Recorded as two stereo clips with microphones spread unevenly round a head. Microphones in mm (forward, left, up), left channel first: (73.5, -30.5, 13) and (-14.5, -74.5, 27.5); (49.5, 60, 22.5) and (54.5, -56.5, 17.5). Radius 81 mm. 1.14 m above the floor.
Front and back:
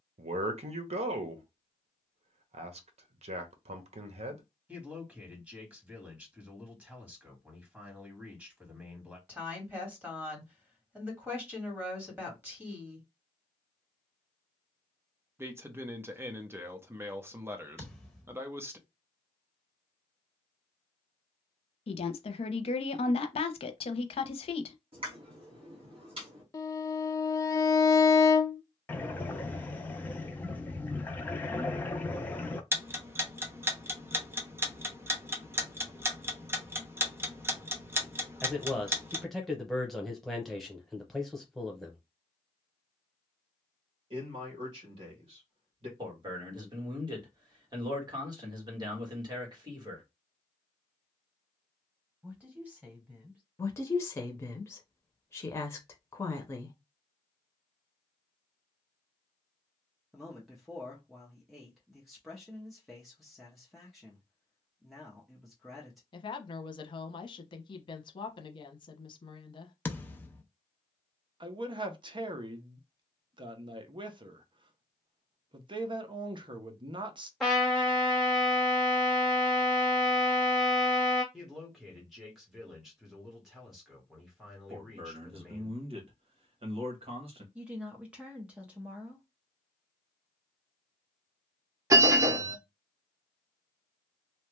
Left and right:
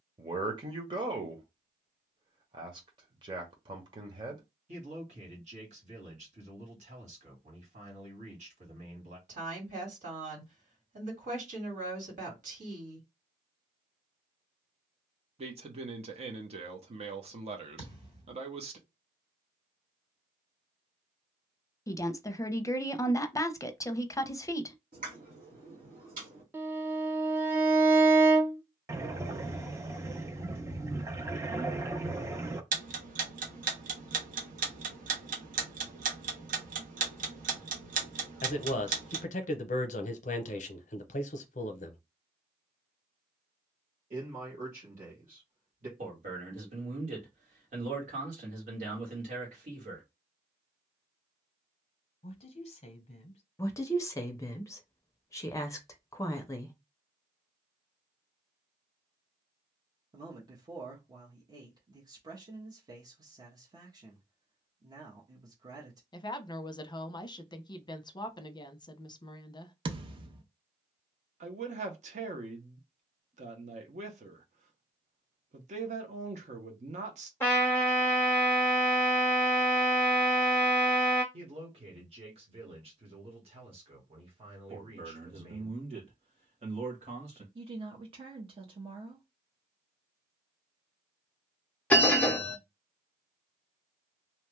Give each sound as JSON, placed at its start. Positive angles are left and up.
{"t": 0.2, "sound": "a man speaking", "azimuth_deg": -145, "distance_m": 0.8}
{"t": 4.7, "sound": "a man speaking", "azimuth_deg": -75, "distance_m": 2.0}
{"t": 9.3, "sound": "a woman speaking", "azimuth_deg": -80, "distance_m": 2.0}
{"t": 15.4, "sound": "a man speaking", "azimuth_deg": -85, "distance_m": 0.9}
{"t": 17.8, "sound": "a thud", "azimuth_deg": -65, "distance_m": 1.6}
{"t": 21.9, "sound": "a woman speaking", "azimuth_deg": 30, "distance_m": 0.6}
{"t": 24.9, "sound": "a pop", "azimuth_deg": -125, "distance_m": 1.9}
{"t": 26.5, "sound": "a violin", "azimuth_deg": -20, "distance_m": 0.6}
{"t": 28.9, "sound": "breathing", "azimuth_deg": -45, "distance_m": 0.5}
{"t": 32.7, "sound": "ticking", "azimuth_deg": -90, "distance_m": 0.8}
{"t": 38.4, "sound": "a man speaking", "azimuth_deg": 110, "distance_m": 0.7}
{"t": 44.1, "sound": "a man speaking", "azimuth_deg": -120, "distance_m": 1.5}
{"t": 46.0, "sound": "a man speaking", "azimuth_deg": -105, "distance_m": 1.7}
{"t": 52.2, "sound": "a woman speaking", "azimuth_deg": 125, "distance_m": 0.8}
{"t": 53.6, "sound": "a woman speaking", "azimuth_deg": 45, "distance_m": 0.6}
{"t": 60.1, "sound": "a man speaking", "azimuth_deg": -55, "distance_m": 0.9}
{"t": 66.1, "sound": "a woman speaking", "azimuth_deg": 45, "distance_m": 0.6}
{"t": 69.8, "sound": "a thud", "azimuth_deg": -50, "distance_m": 0.6}
{"t": 71.4, "sound": "a man speaking", "azimuth_deg": -110, "distance_m": 0.7}
{"t": 77.4, "sound": "a trumpet", "azimuth_deg": 135, "distance_m": 0.8}
{"t": 81.3, "sound": "a man speaking", "azimuth_deg": -65, "distance_m": 1.3}
{"t": 84.7, "sound": "a man speaking", "azimuth_deg": -125, "distance_m": 1.4}
{"t": 87.5, "sound": "a woman speaking", "azimuth_deg": -70, "distance_m": 0.9}
{"t": 91.9, "sound": "a bell", "azimuth_deg": 160, "distance_m": 0.6}